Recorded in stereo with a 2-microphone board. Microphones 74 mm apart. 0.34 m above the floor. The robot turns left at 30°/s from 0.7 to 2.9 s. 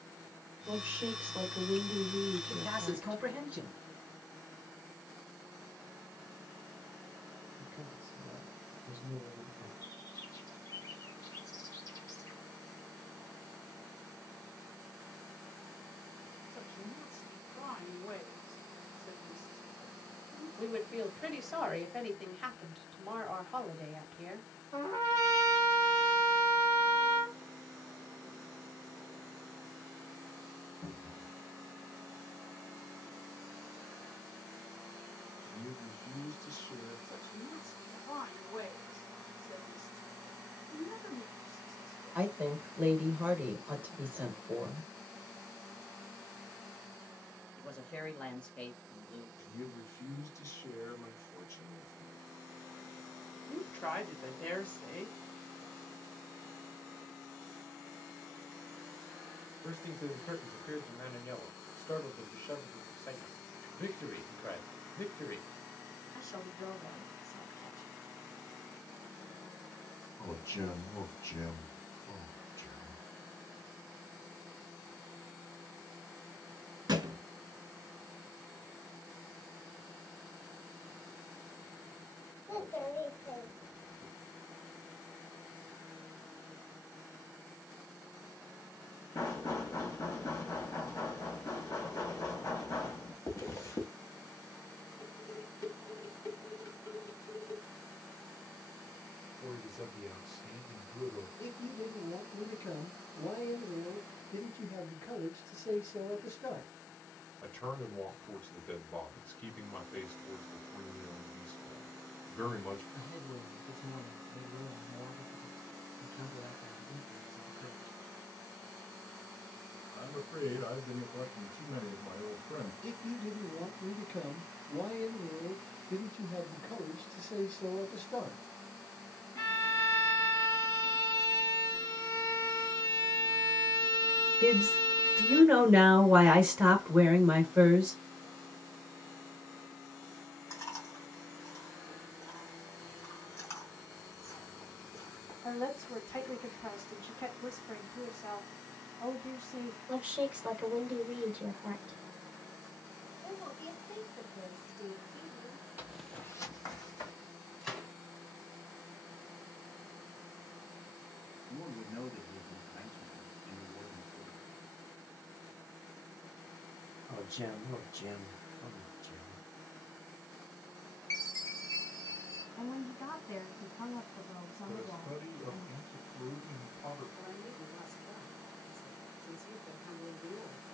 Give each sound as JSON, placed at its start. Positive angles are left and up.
{"t": 0.7, "sound": "a woman speaking", "side_deg": -25, "distance_m": 0.9}
{"t": 2.5, "sound": "a man speaking", "side_deg": -25, "distance_m": 1.6}
{"t": 7.6, "sound": "a man speaking", "side_deg": -30, "distance_m": 1.2}
{"t": 9.8, "sound": "a bird", "side_deg": 50, "distance_m": 1.2}
{"t": 16.5, "sound": "a woman speaking", "side_deg": 35, "distance_m": 1.8}
{"t": 20.6, "sound": "a woman speaking", "side_deg": 0, "distance_m": 1.1}
{"t": 24.7, "sound": "a trumpet", "side_deg": 55, "distance_m": 1.7}
{"t": 30.8, "sound": "a cupboard door", "side_deg": 70, "distance_m": 1.3}
{"t": 35.4, "sound": "a man speaking", "side_deg": 55, "distance_m": 1.7}
{"t": 37.0, "sound": "a woman speaking", "side_deg": 60, "distance_m": 2.0}
{"t": 42.1, "sound": "a woman speaking", "side_deg": -25, "distance_m": 0.9}
{"t": 47.6, "sound": "a man speaking", "side_deg": 15, "distance_m": 0.8}
{"t": 49.4, "sound": "a man speaking", "side_deg": 45, "distance_m": 1.4}
{"t": 53.5, "sound": "a woman speaking", "side_deg": 25, "distance_m": 1.2}
{"t": 59.6, "sound": "a man speaking", "side_deg": 40, "distance_m": 1.0}
{"t": 66.1, "sound": "a woman speaking", "side_deg": 55, "distance_m": 2.5}
{"t": 70.2, "sound": "a man speaking", "side_deg": 50, "distance_m": 2.5}
{"t": 76.9, "sound": "a thud", "side_deg": -75, "distance_m": 0.5}
{"t": 82.5, "sound": "a child speaking", "side_deg": 35, "distance_m": 1.2}
{"t": 89.2, "sound": "knocking", "side_deg": 55, "distance_m": 1.1}
{"t": 93.3, "sound": "a zipper", "side_deg": 50, "distance_m": 0.8}
{"t": 95.0, "sound": "dishes clattering", "side_deg": 55, "distance_m": 1.5}
{"t": 99.4, "sound": "a man speaking", "side_deg": -5, "distance_m": 1.0}
{"t": 101.4, "sound": "a man speaking", "side_deg": 40, "distance_m": 2.5}
{"t": 107.4, "sound": "a man speaking", "side_deg": 25, "distance_m": 1.3}
{"t": 112.9, "sound": "a man speaking", "side_deg": 60, "distance_m": 2.0}
{"t": 119.9, "sound": "a man speaking", "side_deg": 65, "distance_m": 2.0}
{"t": 122.8, "sound": "a man speaking", "side_deg": 25, "distance_m": 1.1}
{"t": 129.3, "sound": "a violin", "side_deg": 60, "distance_m": 2.5}
{"t": 134.4, "sound": "a woman speaking", "side_deg": -20, "distance_m": 0.9}
{"t": 140.5, "sound": "chewing", "side_deg": 45, "distance_m": 2.0}
{"t": 145.4, "sound": "a woman speaking", "side_deg": 45, "distance_m": 2.0}
{"t": 149.9, "sound": "a woman speaking", "side_deg": -15, "distance_m": 0.9}
{"t": 153.2, "sound": "a woman speaking", "side_deg": 45, "distance_m": 1.7}
{"t": 155.8, "sound": "footsteps", "side_deg": -25, "distance_m": 0.6}
{"t": 157.6, "sound": "a gunshot", "side_deg": 10, "distance_m": 1.6}
{"t": 161.5, "sound": "a man speaking", "side_deg": 50, "distance_m": 2.0}
{"t": 167.1, "sound": "a man speaking", "side_deg": 60, "distance_m": 2.0}
{"t": 171.1, "sound": "a chime", "side_deg": 50, "distance_m": 1.0}
{"t": 172.6, "sound": "a woman speaking", "side_deg": 50, "distance_m": 2.5}
{"t": 174.7, "sound": "a man speaking", "side_deg": 60, "distance_m": 2.0}
{"t": 177.2, "sound": "a woman speaking", "side_deg": 10, "distance_m": 1.2}